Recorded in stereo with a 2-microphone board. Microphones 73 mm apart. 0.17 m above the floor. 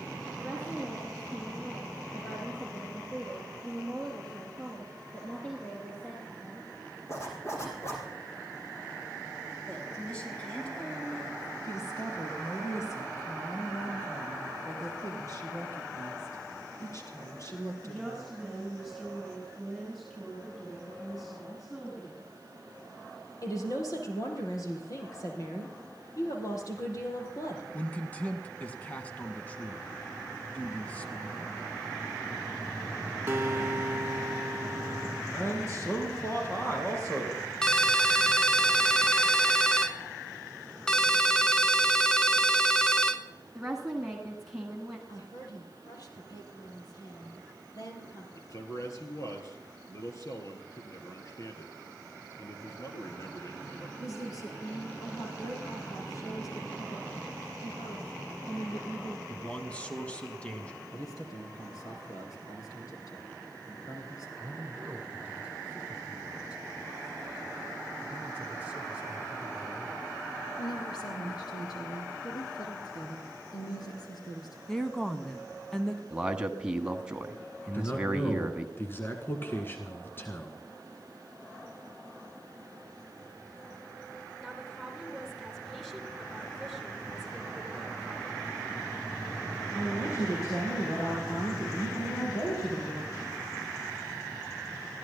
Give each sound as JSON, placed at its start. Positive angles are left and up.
{"t": 0.4, "sound": "a woman speaking", "side_deg": 15, "distance_m": 3.5}
{"t": 7.1, "sound": "a zipper", "side_deg": 40, "distance_m": 4.5}
{"t": 9.7, "sound": "a woman speaking", "side_deg": 15, "distance_m": 3.0}
{"t": 11.6, "sound": "a woman speaking", "side_deg": 45, "distance_m": 4.5}
{"t": 17.8, "sound": "a woman speaking", "side_deg": 5, "distance_m": 7.0}
{"t": 23.4, "sound": "a woman speaking", "side_deg": 50, "distance_m": 5.0}
{"t": 27.7, "sound": "a man speaking", "side_deg": 20, "distance_m": 1.6}
{"t": 33.3, "sound": "a guitar", "side_deg": -30, "distance_m": 1.1}
{"t": 35.3, "sound": "a man speaking", "side_deg": 40, "distance_m": 5.5}
{"t": 37.6, "sound": "a ringtone", "side_deg": 10, "distance_m": 0.9}
{"t": 43.5, "sound": "a woman speaking", "side_deg": -5, "distance_m": 1.7}
{"t": 45.1, "sound": "a woman speaking", "side_deg": 60, "distance_m": 4.5}
{"t": 48.4, "sound": "a man speaking", "side_deg": 50, "distance_m": 3.0}
{"t": 54.0, "sound": "a woman speaking", "side_deg": 55, "distance_m": 6.5}
{"t": 59.3, "sound": "a man speaking", "side_deg": 20, "distance_m": 1.6}
{"t": 60.9, "sound": "a man speaking", "side_deg": 55, "distance_m": 3.5}
{"t": 64.4, "sound": "a man speaking", "side_deg": -15, "distance_m": 2.0}
{"t": 70.6, "sound": "a woman speaking", "side_deg": 65, "distance_m": 2.5}
{"t": 74.7, "sound": "a woman speaking", "side_deg": 10, "distance_m": 1.2}
{"t": 76.1, "sound": "a man speaking", "side_deg": -10, "distance_m": 1.3}
{"t": 77.7, "sound": "a man speaking", "side_deg": 30, "distance_m": 1.7}
{"t": 84.4, "sound": "a woman speaking", "side_deg": 0, "distance_m": 3.0}
{"t": 89.7, "sound": "a woman speaking", "side_deg": 50, "distance_m": 5.5}